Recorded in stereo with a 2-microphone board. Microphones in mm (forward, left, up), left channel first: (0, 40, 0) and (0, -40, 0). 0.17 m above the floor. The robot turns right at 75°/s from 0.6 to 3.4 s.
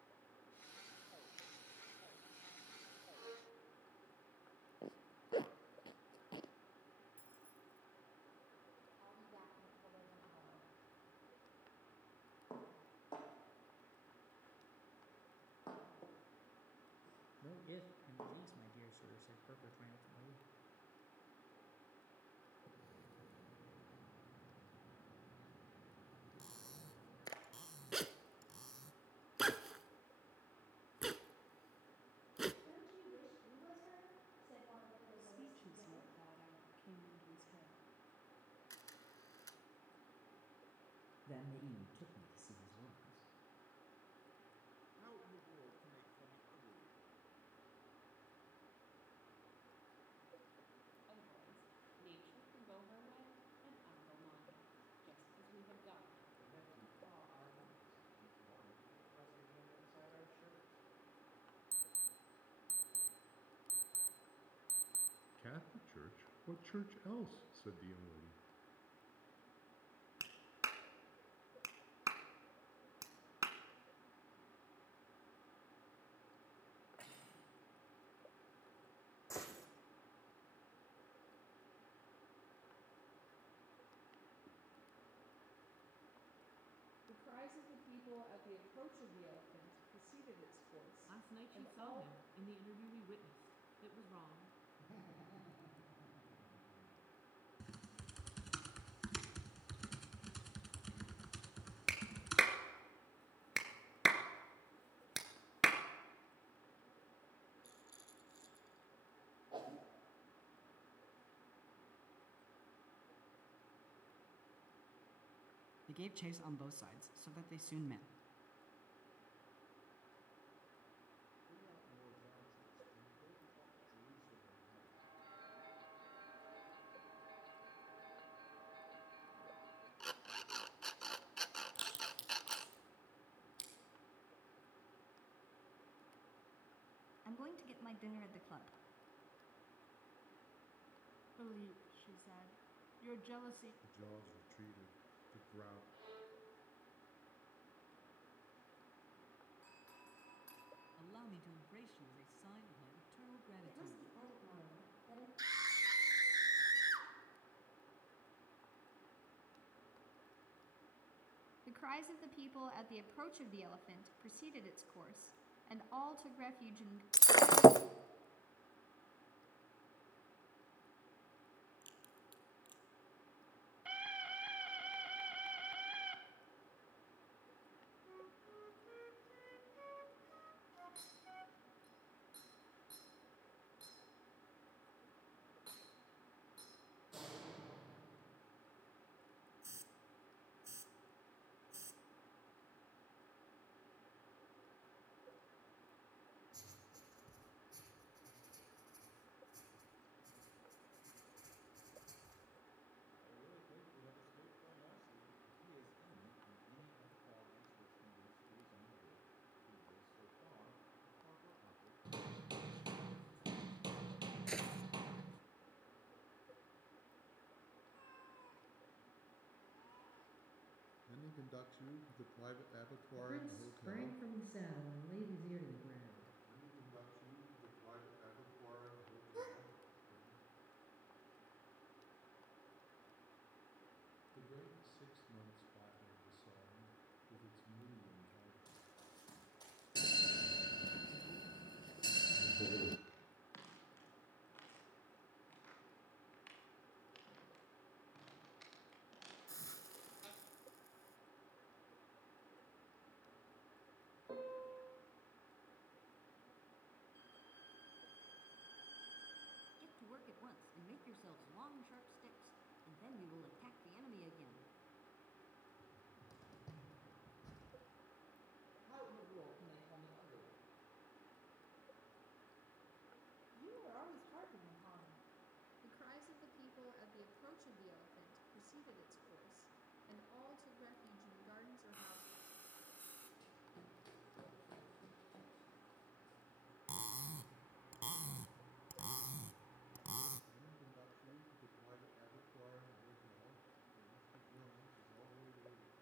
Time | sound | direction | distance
1.4 | a finger snap | 50° left (ahead or behind) | 1.7 m
3.1 | a violin | 45° right (ahead or behind) | 2 m
4.8 | a zipper | 80° left | 0.7 m
7.2 | keys jangling | 25° right (ahead or behind) | 3 m
9.0 | a woman speaking | 60° right (ahead or behind) | 7 m
12.5 | dishes clattering | 70° left (ahead or behind) | 5.5 m
17.4 | a man speaking | 35° left (ahead or behind) | 2.5 m
22.7 | a splash | 55° left (ahead or behind) | 1.6 m
26.4 | cutlery clinking | 5° left (ahead or behind) | 1.2 m
27.9 | a zipper | 5° right (ahead or behind) | 0.7 m
32.6 | a woman speaking | 10° right (ahead or behind) | 9 m
35.2 | a woman speaking | 15° left (ahead or behind) | 4 m
38.7 | a camera shutter | 45° left (ahead or behind) | 1.0 m
41.3 | a man speaking | 30° left (ahead or behind) | 3 m
45.0 | a man speaking | 30° right (ahead or behind) | 2.5 m
51.1 | a woman speaking | 20° right (ahead or behind) | 5.5 m
56.4 | a man speaking | 15° right (ahead or behind) | 10 m
61.7 | an alarm | 30° right (ahead or behind) | 0.8 m
65.4 | a man speaking | 15° left (ahead or behind) | 1.6 m
70.2 | a clap | 40° right (ahead or behind) | 1.7 m
77.0 | cutlery clinking | 15° left (ahead or behind) | 7 m
79.3 | a gunshot | 40° left (ahead or behind) | 3 m
84.5 | a zipper | 25° right (ahead or behind) | 4 m
87.1 | a woman speaking | 30° right (ahead or behind) | 3.5 m
91.1 | a woman speaking | 20° right (ahead or behind) | 1.4 m
94.8 | laughter | 60° left (ahead or behind) | 6 m
97.6 | typing on a keyboard | centre (ahead or behind) | 2.0 m
101.9 | a clap | 5° right (ahead or behind) | 2.5 m
107.6 | a rattle | 55° left (ahead or behind) | 1.7 m
109.5 | a whoosh | 75° right (ahead or behind) | 8 m
115.9 | a man speaking | 15° right (ahead or behind) | 1.0 m
121.5 | a man speaking | 65° right (ahead or behind) | 7.5 m
124.9 | a bell | 65° right (ahead or behind) | 1.6 m
130.0 | an alarm clock | 5° left (ahead or behind) | 0.7 m
131.8 | a crack | 10° left (ahead or behind) | 3.5 m
137.2 | a woman speaking | 20° left (ahead or behind) | 1.6 m
141.4 | a woman speaking | 20° left (ahead or behind) | 1.2 m
143.8 | a man speaking | 30° left (ahead or behind) | 2 m
145.9 | a violin | 80° right | 5.5 m
149.6 | a doorbell | 35° left (ahead or behind) | 8.5 m
151.0 | a man speaking | centre (ahead or behind) | 1.0 m
153.7 | a woman speaking | 10° right (ahead or behind) | 8 m
155.4 | a scream | 50° right (ahead or behind) | 2 m
161.7 | a woman speaking | 15° right (ahead or behind) | 1.3 m
167.1 | breaking glass | 50° left (ahead or behind) | 0.6 m
171.8 | a crack | 75° right (ahead or behind) | 1.8 m
173.8 | a scream | 15° right (ahead or behind) | 1.2 m
178.1 | a flute | 5° right (ahead or behind) | 1.1 m
180.9 | a clink | 55° right (ahead or behind) | 8.5 m
187.1 | a door slam | 5° right (ahead or behind) | 5 m
189.6 | a hiss | 35° right (ahead or behind) | 0.7 m
196.5 | writing | 55° right (ahead or behind) | 5 m
203.1 | a man speaking | 50° left (ahead or behind) | 4.5 m
205.5 | a man speaking | 65° right (ahead or behind) | 3.5 m
212.1 | hammering | 65° right (ahead or behind) | 1.3 m
214.5 | a gunshot | 10° left (ahead or behind) | 0.8 m
217.8 | a cat meowing | 70° left (ahead or behind) | 4.5 m
221.1 | a man speaking | 60° left (ahead or behind) | 2.0 m
223.2 | a woman speaking | 20° left (ahead or behind) | 3 m
226.4 | a man speaking | 35° right (ahead or behind) | 9.5 m
229.3 | a gasp | 70° right (ahead or behind) | 3.5 m
234.3 | a man speaking | 75° left (ahead or behind) | 6.5 m
238.7 | running footsteps | 60° left (ahead or behind) | 9.5 m
239.9 | a bell | 65° left (ahead or behind) | 1.0 m
243.1 | footsteps | 35° left (ahead or behind) | 7.5 m
249.5 | a hiss | 45° left (ahead or behind) | 1.0 m
254.3 | a piano | 55° right (ahead or behind) | 5.5 m
257.1 | a violin | 30° left (ahead or behind) | 4 m
259.8 | a woman speaking | 15° right (ahead or behind) | 1.8 m
265.8 | a cupboard door | 45° left (ahead or behind) | 4.5 m
268.9 | a man speaking | 55° right (ahead or behind) | 5.5 m
273.6 | a woman speaking | 50° right (ahead or behind) | 5 m
275.8 | a woman speaking | 55° right (ahead or behind) | 2.5 m
281.9 | breathing | 20° left (ahead or behind) | 2 m
283.4 | running footsteps | 60° left (ahead or behind) | 7 m
286.9 | cutlery clinking | 25° right (ahead or behind) | 0.7 m
290.5 | a man speaking | 40° right (ahead or behind) | 3.5 m